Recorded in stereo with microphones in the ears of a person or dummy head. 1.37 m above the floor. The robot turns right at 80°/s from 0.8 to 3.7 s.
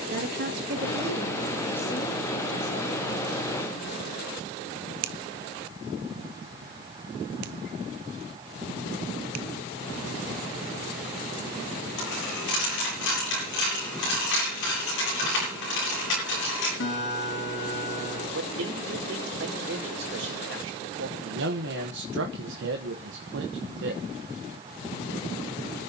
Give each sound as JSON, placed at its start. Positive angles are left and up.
{"t": 0.1, "sound": "a woman speaking", "azimuth_deg": -65, "distance_m": 2.5}
{"t": 5.0, "sound": "a finger snap", "side_deg": -60, "distance_m": 0.6}
{"t": 12.0, "sound": "a dropped coin", "side_deg": 65, "distance_m": 8.5}
{"t": 16.8, "sound": "a guitar", "side_deg": 75, "distance_m": 5.0}
{"t": 18.3, "sound": "a man speaking", "side_deg": -75, "distance_m": 4.5}
{"t": 21.2, "sound": "a man speaking", "side_deg": -80, "distance_m": 1.3}